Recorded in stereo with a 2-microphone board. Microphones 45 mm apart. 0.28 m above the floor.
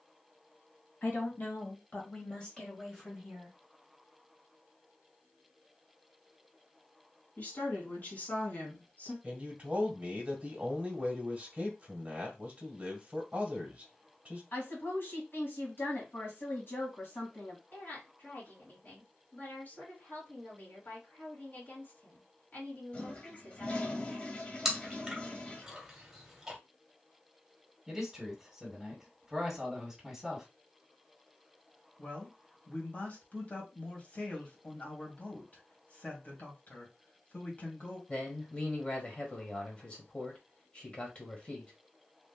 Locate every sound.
1.0 s a woman speaking: 45° left (ahead or behind), 2 m; by 3.6 s 5° right (ahead or behind), 2 m
7.4 s a woman speaking: 40° left (ahead or behind), 2.5 m
9.2 s a man speaking: 20° right (ahead or behind), 1.3 m
14.5 s a woman speaking: 55° left (ahead or behind), 1.9 m
17.7 s a woman speaking: 35° left (ahead or behind), 2.5 m
22.9 s a toilet flushing: 25° left (ahead or behind), 1.1 m
24.6 s chewing: 10° right (ahead or behind), 1.4 m
27.9 s a man speaking: 10° right (ahead or behind), 1.7 m
32.0 s a man speaking: 30° left (ahead or behind), 1.7 m
38.1 s a man speaking: 25° left (ahead or behind), 1.4 m